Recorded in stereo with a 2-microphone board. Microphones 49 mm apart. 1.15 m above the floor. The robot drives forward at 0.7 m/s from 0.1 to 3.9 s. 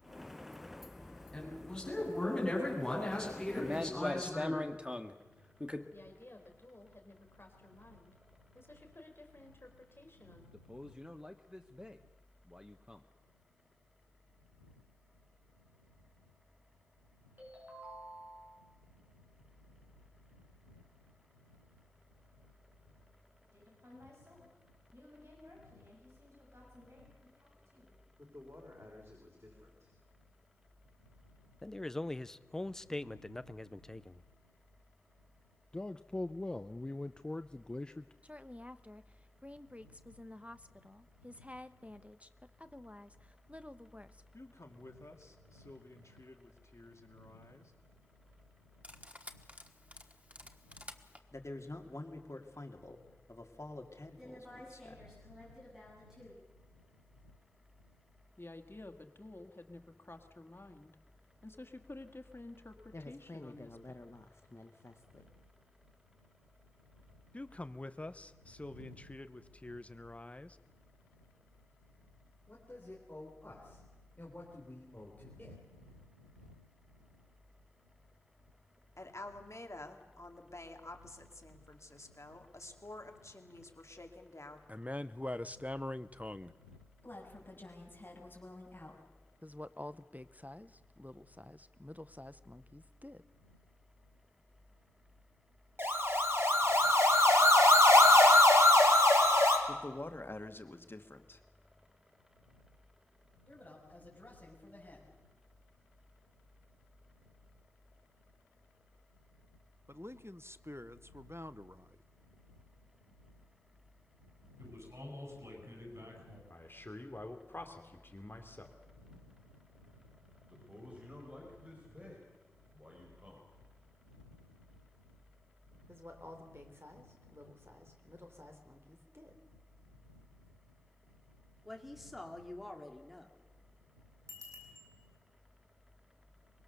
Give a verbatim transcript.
And was there a worm in every one? asked Peter. The man who had a stammering tongue, who could... The idea of a duel had never crossed her mind, and so she put a different interpretation on it. Suppose you don't like this bay. Why you come? With the water adders, it was different. Then there is only his own statement that nothing has been taken. Dogs pulled well, and we went towards the glacier. Shortly after, Green Breeks was in the hospital, his head bandaged, but otherwise little the worse. Do come with us, Sylvie entreated with tears in her eyes. That there is not one report findable of a fall of tadpoles. Then the bystanders collected about the two. The idea of a duel had never crossed her mind, and so she put a different interpretation on it. There has plainly been a letter lost, manifestly. Do come with us, Sylvie entreated with tears in her eyes. What does it owe us, and what do we owe to it? At Alameda, on the bay opposite San Francisco, a score of chimneys were shaken down. A man who had a stammering tongue. Blood from the giant's head was welling out. This is what all the big-sized, little-sized, middle-sized monkeys did. With the water adders, it was different. Serve it up as a dressing for the hen. But Lincoln's spirits were bound to ride. It was almost like getting back home. I assure you I will prosecute you myself. Suppose you don't like this bay. Why you come? This is what all the big-sized, little-sized, middle-sized monkeys did. What he saw, you already know.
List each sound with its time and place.
1.3 s a man speaking: 15° left (ahead or behind), 8 m; by 4.5 s 10° left (ahead or behind), 9.5 m
3.5 s a man speaking: 25° right (ahead or behind), 1.7 m
5.9 s a woman speaking: 50° left (ahead or behind), 4 m
10.5 s a man speaking: 20° right (ahead or behind), 1.0 m
17.4 s a ringtone: 35° right (ahead or behind), 9.5 m
23.5 s a woman speaking: 65° right (ahead or behind), 7.5 m
28.2 s a man speaking: 65° right (ahead or behind), 4 m
31.6 s a man speaking: 10° left (ahead or behind), 0.6 m
35.7 s a man speaking: 20° left (ahead or behind), 0.6 m
38.2 s a woman speaking: 25° right (ahead or behind), 1.0 m
44.3 s a man speaking: 80° left, 2.5 m
48.8 s cutlery clinking: 30° right (ahead or behind), 1.3 m
51.3 s a man speaking: 80° left, 2.5 m
54.2 s a woman speaking: 10° right (ahead or behind), 8 m
58.4 s a woman speaking: 50° left (ahead or behind), 1.8 m
62.9 s a woman speaking: 65° left (ahead or behind), 1.1 m
67.3 s a man speaking: 25° left (ahead or behind), 1.0 m
72.5 s a man speaking: 35° left (ahead or behind), 3.5 m
79.0 s a woman speaking: 80° left, 2.5 m
84.7 s a man speaking: 30° right (ahead or behind), 0.8 m
87.0 s a woman speaking: 40° left (ahead or behind), 6 m
89.4 s a woman speaking: 30° right (ahead or behind), 0.8 m
95.8 s a siren: 55° right (ahead or behind), 2.5 m; by 99.6 s 70° right (ahead or behind), 3 m
99.7 s a man speaking: 50° left (ahead or behind), 1.4 m
103.5 s a man speaking: 30° left (ahead or behind), 7 m
109.9 s a man speaking: 55° right (ahead or behind), 0.7 m
114.6 s a man speaking: 75° right (ahead or behind), 8.5 m
116.5 s a man speaking: 45° left (ahead or behind), 3 m
120.5 s a man speaking: 30° right (ahead or behind), 6 m
125.9 s a woman speaking: 55° right (ahead or behind), 3.5 m
131.7 s a woman speaking: 5° right (ahead or behind), 3 m
134.3 s a bicycle bell: 85° right, 6.5 m